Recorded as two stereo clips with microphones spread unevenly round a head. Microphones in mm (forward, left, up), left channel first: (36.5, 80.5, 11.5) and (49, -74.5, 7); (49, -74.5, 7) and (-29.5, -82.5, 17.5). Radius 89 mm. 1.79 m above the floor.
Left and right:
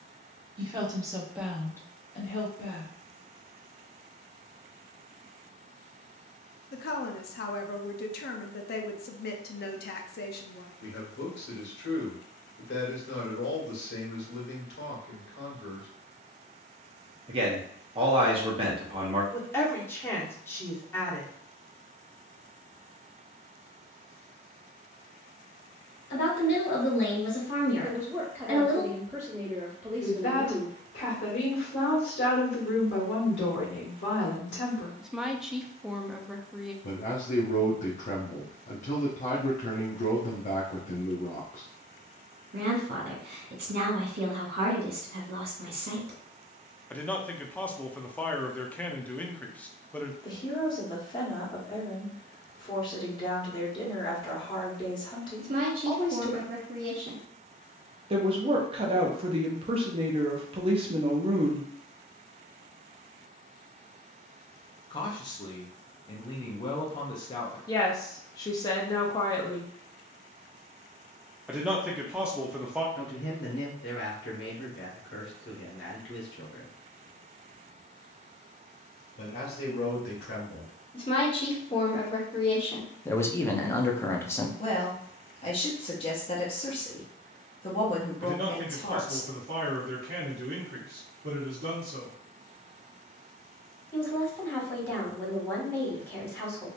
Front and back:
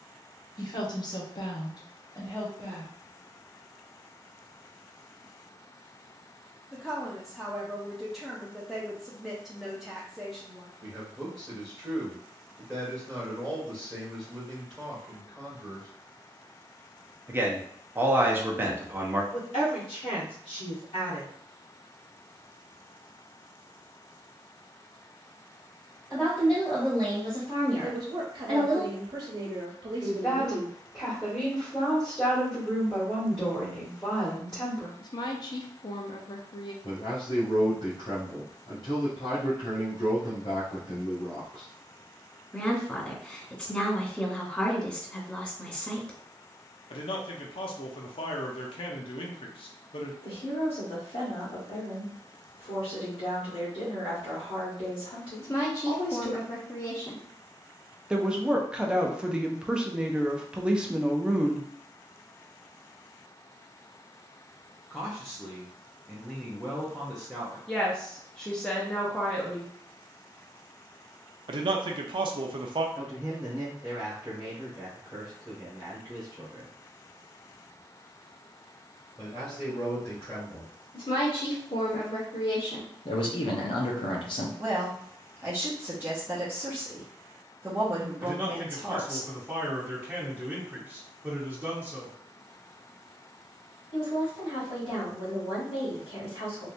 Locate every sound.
0.6 s a woman speaking: 25° right, 1.2 m; by 2.9 s 110° left, 1.0 m
6.7 s a woman speaking: 100° left, 0.6 m
10.8 s a man speaking: 95° left, 1.5 m
17.3 s a man speaking: 135° right, 0.8 m
19.3 s a woman speaking: 20° left, 1.4 m
26.1 s a woman speaking: 90° left, 1.7 m
27.8 s a woman speaking: 165° right, 1.1 m
30.0 s a woman speaking: 95° left, 1.9 m
35.0 s a woman speaking: straight ahead, 0.5 m
36.8 s a man speaking: 55° left, 0.7 m
42.5 s a woman speaking: 75° right, 1.8 m
46.9 s a man speaking: 15° left, 0.7 m
50.2 s a woman speaking: 35° left, 1.6 m
55.4 s a woman speaking: 55° right, 0.6 m
58.1 s a woman speaking: 115° right, 0.5 m
64.9 s a man speaking: 105° left, 0.5 m
67.7 s a woman speaking: 95° left, 0.6 m
71.5 s a man speaking: 170° right, 0.6 m
73.0 s a man speaking: 105° left, 1.3 m
79.2 s a man speaking: 85° left, 1.9 m
80.9 s a woman speaking: 40° left, 1.3 m
83.0 s a man speaking: 25° left, 0.7 m
84.6 s a woman speaking: 130° left, 0.9 m
88.2 s a man speaking: 110° right, 1.0 m
93.9 s a woman speaking: 20° left, 1.8 m